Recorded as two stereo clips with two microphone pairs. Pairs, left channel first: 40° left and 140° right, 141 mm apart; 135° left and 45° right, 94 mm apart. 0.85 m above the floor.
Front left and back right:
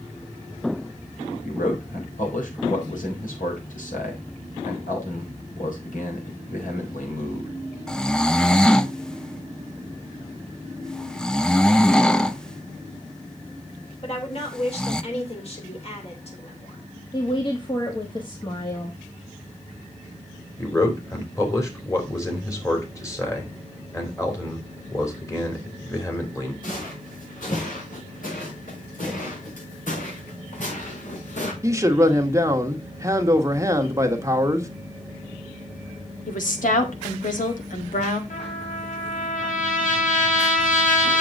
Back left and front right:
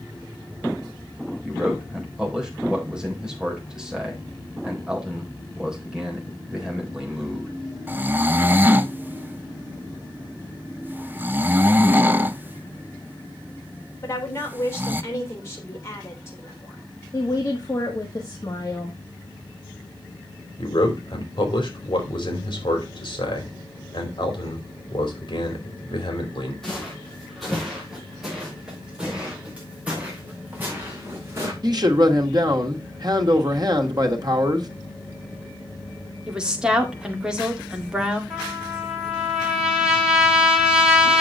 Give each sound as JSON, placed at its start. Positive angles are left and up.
{"t": 1.4, "sound": "a man speaking", "azimuth_deg": 40, "distance_m": 3.5}
{"t": 7.9, "sound": "snoring", "azimuth_deg": -40, "distance_m": 0.5}
{"t": 14.0, "sound": "a woman speaking", "azimuth_deg": 80, "distance_m": 3.5}
{"t": 17.1, "sound": "a woman speaking", "azimuth_deg": 90, "distance_m": 1.5}
{"t": 20.6, "sound": "a man speaking", "azimuth_deg": 105, "distance_m": 3.0}
{"t": 26.6, "sound": "footsteps", "azimuth_deg": 50, "distance_m": 4.5}
{"t": 31.6, "sound": "a man speaking", "azimuth_deg": -75, "distance_m": 1.3}
{"t": 36.3, "sound": "a woman speaking", "azimuth_deg": 35, "distance_m": 2.0}
{"t": 38.3, "sound": "a trumpet", "azimuth_deg": 35, "distance_m": 4.0}